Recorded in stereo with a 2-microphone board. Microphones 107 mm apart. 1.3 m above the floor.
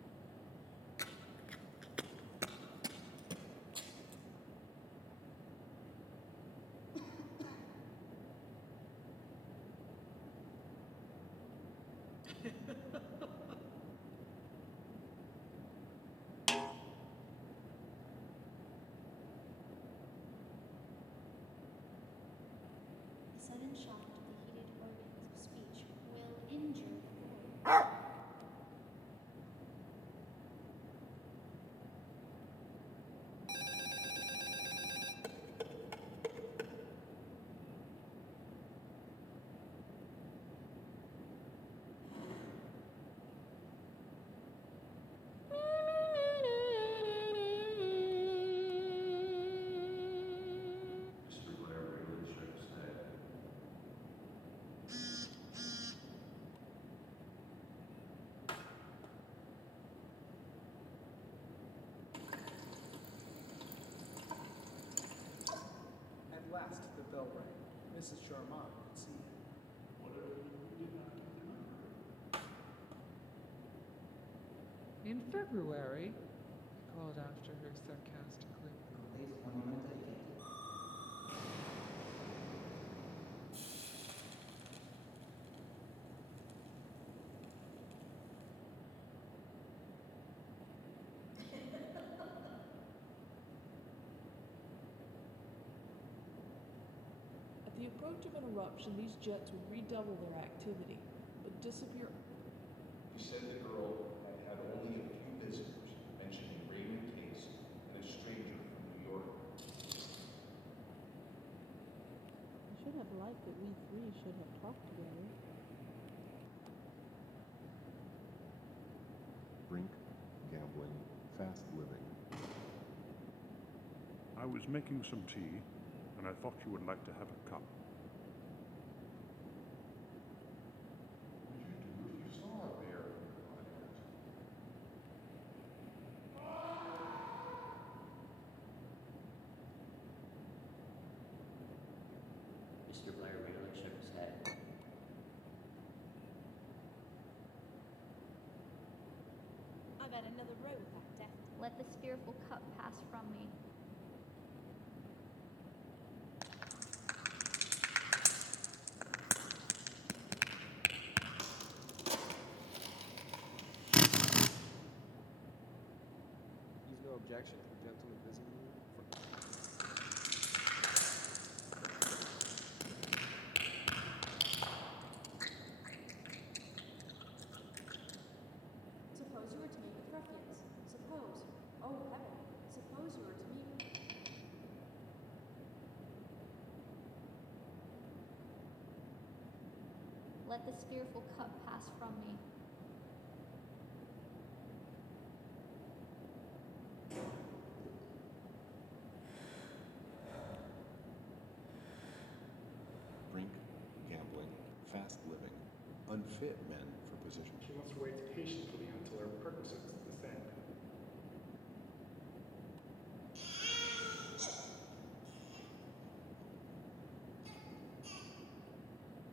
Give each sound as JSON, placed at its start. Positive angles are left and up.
{"t": 1.0, "sound": "footsteps", "side_deg": 35, "distance_m": 1.5}
{"t": 6.9, "sound": "a cough", "side_deg": 55, "distance_m": 4.0}
{"t": 12.2, "sound": "a giggle", "side_deg": -10, "distance_m": 2.5}
{"t": 16.5, "sound": "a snare drum", "side_deg": 0, "distance_m": 0.6}
{"t": 23.3, "sound": "a woman speaking", "side_deg": -85, "distance_m": 3.5}
{"t": 27.6, "sound": "a dog barking", "side_deg": -25, "distance_m": 0.7}
{"t": 33.5, "sound": "a ringtone", "side_deg": -45, "distance_m": 0.9}
{"t": 35.2, "sound": "dishes clattering", "side_deg": -20, "distance_m": 1.9}
{"t": 42.0, "sound": "a drawer", "side_deg": 60, "distance_m": 4.0}
{"t": 45.5, "sound": "singing", "side_deg": 15, "distance_m": 0.6}
{"t": 51.2, "sound": "a man speaking", "side_deg": 50, "distance_m": 10.0}
{"t": 54.9, "sound": "a phone buzzing", "side_deg": -30, "distance_m": 1.1}
{"t": 58.5, "sound": "a door slam", "side_deg": 55, "distance_m": 1.7}
{"t": 62.1, "sound": "a running tap", "side_deg": -60, "distance_m": 1.5}
{"t": 66.3, "sound": "a man speaking", "side_deg": 55, "distance_m": 2.5}
{"t": 70.0, "sound": "a man speaking", "side_deg": 80, "distance_m": 8.0}
{"t": 72.3, "sound": "a door slam", "side_deg": -70, "distance_m": 1.3}
{"t": 75.0, "sound": "a woman speaking", "side_deg": 10, "distance_m": 1.1}
{"t": 78.8, "sound": "a man speaking", "side_deg": 35, "distance_m": 7.0}
{"t": 80.4, "sound": "an explosion", "side_deg": 20, "distance_m": 7.0}
{"t": 83.5, "sound": "frying", "side_deg": -80, "distance_m": 4.0}
{"t": 91.3, "sound": "a giggle", "side_deg": -30, "distance_m": 6.5}
{"t": 97.7, "sound": "a woman speaking", "side_deg": -70, "distance_m": 1.5}
{"t": 103.1, "sound": "a man speaking", "side_deg": 60, "distance_m": 5.5}
{"t": 109.6, "sound": "scissors", "side_deg": -60, "distance_m": 6.5}
{"t": 112.7, "sound": "a woman speaking", "side_deg": -60, "distance_m": 0.5}
{"t": 119.7, "sound": "a man speaking", "side_deg": 40, "distance_m": 0.7}
{"t": 122.3, "sound": "a gunshot", "side_deg": -5, "distance_m": 5.0}
{"t": 124.4, "sound": "a man speaking", "side_deg": 20, "distance_m": 0.6}
{"t": 131.3, "sound": "a man speaking", "side_deg": 10, "distance_m": 6.5}
{"t": 136.3, "sound": "a scream", "side_deg": -80, "distance_m": 6.0}
{"t": 142.9, "sound": "a man speaking", "side_deg": 75, "distance_m": 2.5}
{"t": 144.4, "sound": "a clink", "side_deg": -35, "distance_m": 0.5}
{"t": 150.0, "sound": "a woman speaking", "side_deg": 80, "distance_m": 0.9}
{"t": 151.6, "sound": "a woman speaking", "side_deg": -10, "distance_m": 0.8}
{"t": 156.4, "sound": "a crack", "side_deg": -25, "distance_m": 2.0}
{"t": 161.4, "sound": "a crack", "side_deg": -80, "distance_m": 2.5}
{"t": 163.9, "sound": "a drill", "side_deg": 10, "distance_m": 0.8}
{"t": 166.9, "sound": "a man speaking", "side_deg": 40, "distance_m": 0.8}
{"t": 169.1, "sound": "a crack", "side_deg": 70, "distance_m": 5.0}
{"t": 175.0, "sound": "chewing", "side_deg": 30, "distance_m": 1.8}
{"t": 179.2, "sound": "a woman speaking", "side_deg": -40, "distance_m": 3.0}
{"t": 183.8, "sound": "tapping", "side_deg": -55, "distance_m": 1.1}
{"t": 190.5, "sound": "a woman speaking", "side_deg": -50, "distance_m": 1.7}
{"t": 197.1, "sound": "breathing", "side_deg": 5, "distance_m": 7.5}
{"t": 203.3, "sound": "a man speaking", "side_deg": -70, "distance_m": 1.4}
{"t": 207.6, "sound": "a man speaking", "side_deg": 15, "distance_m": 4.5}
{"t": 213.3, "sound": "a baby crying", "side_deg": -85, "distance_m": 5.0}